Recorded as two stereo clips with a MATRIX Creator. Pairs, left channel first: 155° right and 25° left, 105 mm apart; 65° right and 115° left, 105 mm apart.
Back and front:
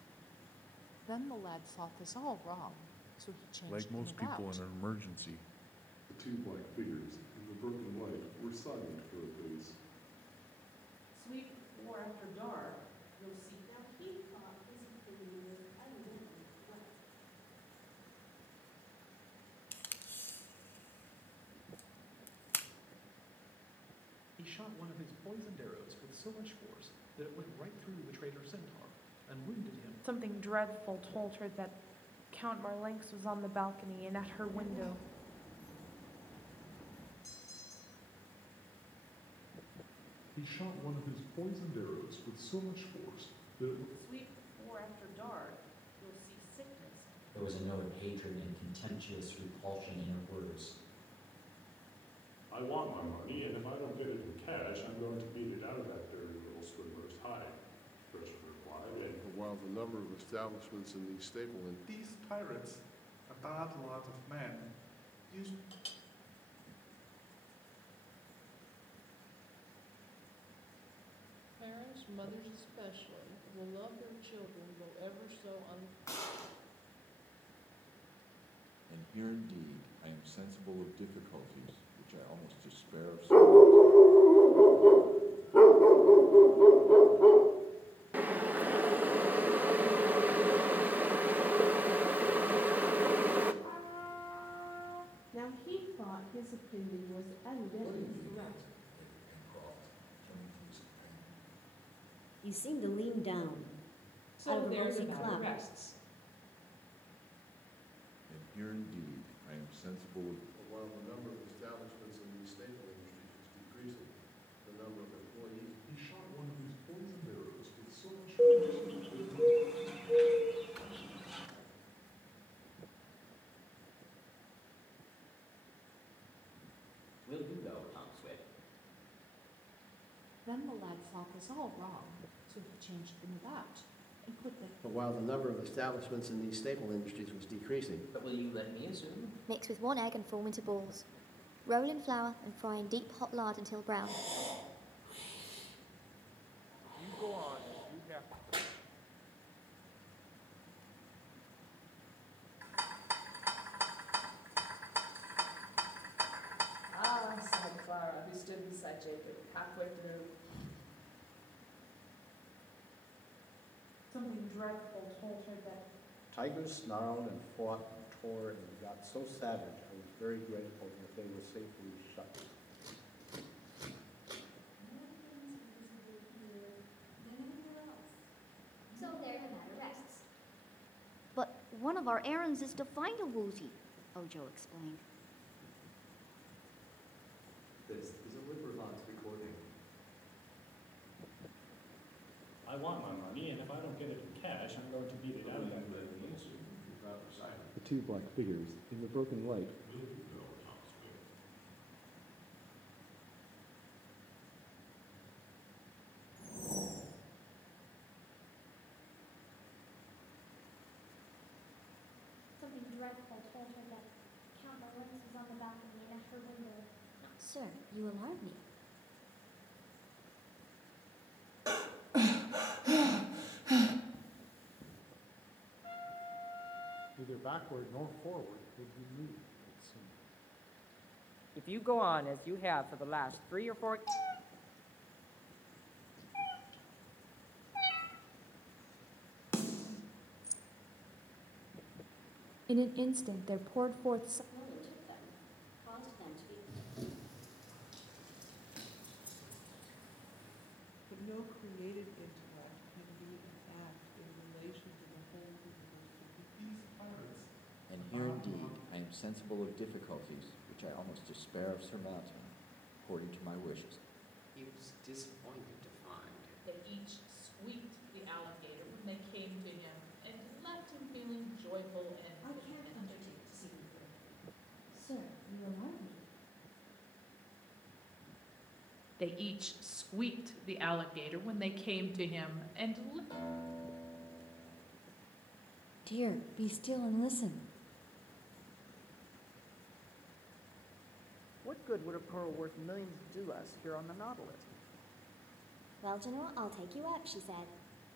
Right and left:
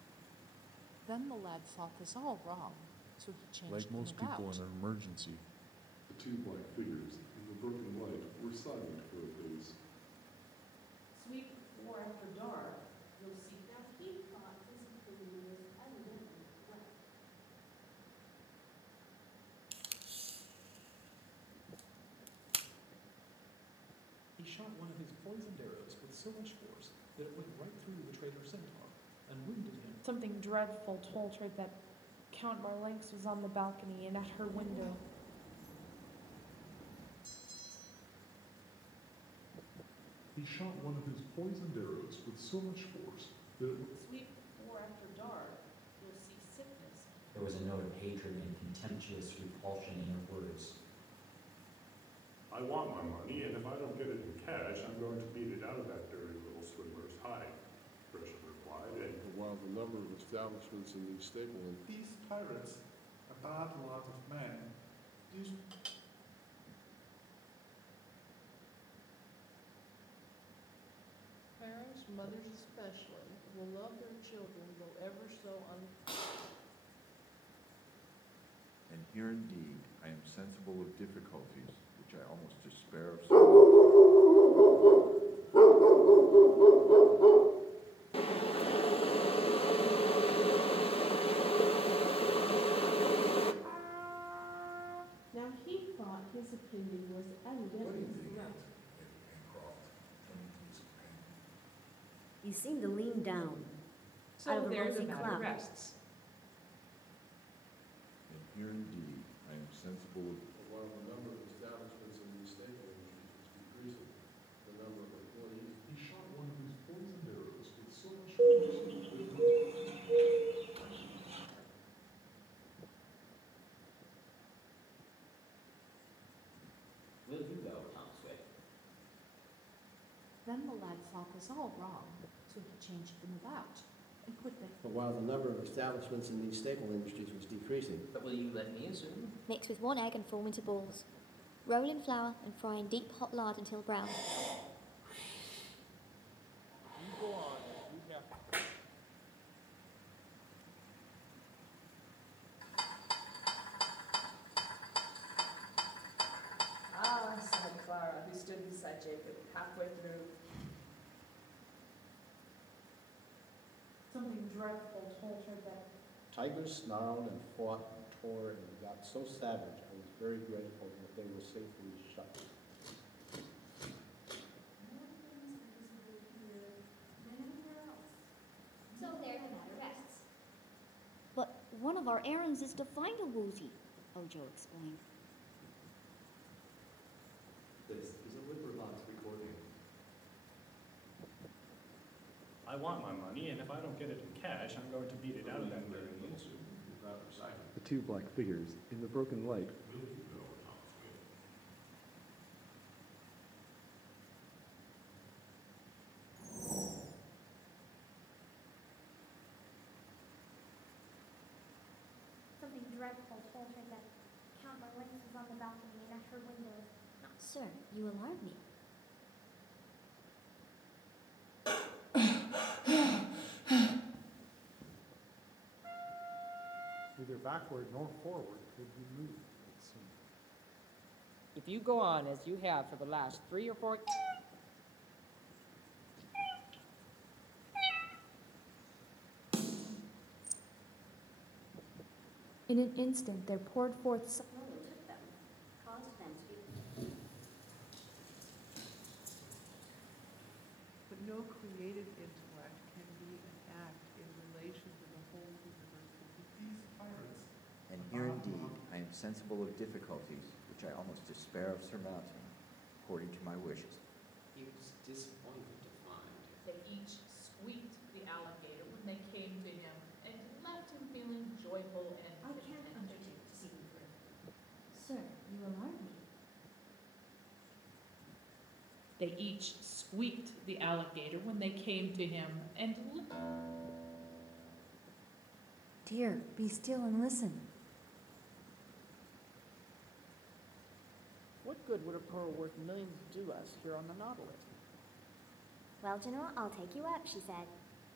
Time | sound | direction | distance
1.1 | a woman speaking | 155° left | 0.6 m
3.7 | a man speaking | 135° left | 0.6 m
6.1 | a man speaking | 100° right | 3 m
11.1 | a woman speaking | 90° right | 3 m
13.7 | a woman speaking | 115° right | 5 m
19.7 | tape being pulled | 135° left | 0.8 m
24.4 | a man speaking | 100° left | 2 m
30.0 | a woman speaking | 100° left | 1.1 m
34.2 | a child speaking | 85° right | 1.9 m
37.2 | a bell | 145° left | 2 m
40.4 | a man speaking | 115° right | 1.5 m
44.0 | a woman speaking | 85° right | 3 m
47.3 | a man speaking | 160° left | 6.5 m
52.5 | a man speaking | straight behind | 4 m
59.2 | a man speaking | 115° left | 1.2 m
61.9 | a man speaking | 120° left | 4 m
65.7 | a clink | 170° right | 1.6 m
71.6 | a woman speaking | 15° right | 1.6 m
76.1 | a gunshot | 100° right | 3.5 m
78.9 | a man speaking | 5° left | 1.6 m
83.3 | a dog barking | 85° right | 1.7 m
88.1 | boiling | 50° right | 0.9 m
93.6 | a trumpet | 175° left | 3.5 m
95.3 | a woman speaking | 95° right | 1.7 m
97.8 | a man speaking | 130° right | 6 m
102.4 | a woman speaking | 140° right | 1.3 m
104.4 | a woman speaking | 150° right | 2.5 m
108.3 | a man speaking | 60° right | 1.2 m
110.6 | a man speaking | 110° left | 4.5 m
115.9 | a man speaking | 90° right | 4 m
118.4 | a bird | 110° left | 1.3 m
120.8 | a squeak | 110° left | 5 m
127.3 | a man speaking | 90° right | 2.5 m
130.5 | a woman speaking | 60° left | 1.1 m
134.8 | a man speaking | 120° left | 1.6 m
138.1 | a man speaking | 110° right | 2.5 m
139.5 | a woman speaking | 30° right | 0.5 m
144.0 | breathing | 150° right | 5.5 m
146.8 | a woman speaking | 90° left | 1.1 m
148.3 | a crack | 45° left | 1.8 m
152.6 | a rattle | 45° right | 1.0 m
156.9 | a woman speaking | 115° right | 3 m
160.4 | a thud | 165° right | 2 m
164.1 | a woman speaking | 155° left | 2.5 m
166.3 | a man speaking | 140° left | 2.0 m
172.3 | scissors | 25° right | 3.5 m
174.8 | a woman speaking | 170° left | 7 m
179.0 | a woman speaking | 105° right | 4 m
181.4 | a woman speaking | 75° right | 0.6 m
187.9 | a man speaking | 95° right | 4 m
192.7 | a man speaking | 155° right | 3 m
195.4 | a man speaking | 170° left | 3 m
197.8 | a man speaking | 30° left | 0.7 m
199.8 | a man speaking | 175° left | 8 m
206.4 | a whoosh | 125° right | 6 m
212.6 | a woman speaking | 140° right | 1.5 m
217.4 | a woman speaking | 25° right | 1.2 m
221.7 | breathing | 30° right | 1.7 m
224.1 | cutlery clinking | 150° right | 1.6 m
225.8 | a trumpet | 175° left | 4 m
227.2 | a man speaking | 170° left | 1.2 m
231.6 | a woman speaking | 130° left | 0.6 m
234.1 | a cat meowing | 165° right | 0.7 m
239.5 | a snare drum | 135° left | 1.6 m
242.7 | a woman speaking | 20° right | 0.7 m
244.5 | a woman speaking | straight behind | 4 m
246.7 | running footsteps | 75° right | 3 m
251.1 | a woman speaking | 165° right | 1.5 m
256.6 | a man speaking | 130° right | 6.5 m
257.9 | a man speaking | 125° right | 1.2 m
264.6 | a man speaking | 115° left | 3.5 m
266.6 | a woman speaking | 15° right | 3 m
272.4 | a woman speaking | 170° right | 3 m
274.9 | a woman speaking | 155° right | 2.0 m
279.2 | a woman speaking | 105° left | 1.7 m
283.3 | a guitar | 115° right | 5.5 m
286.1 | a woman speaking | 175° left | 0.9 m
291.6 | a man speaking | 140° left | 0.8 m
296.0 | a woman speaking | 40° left | 1.1 m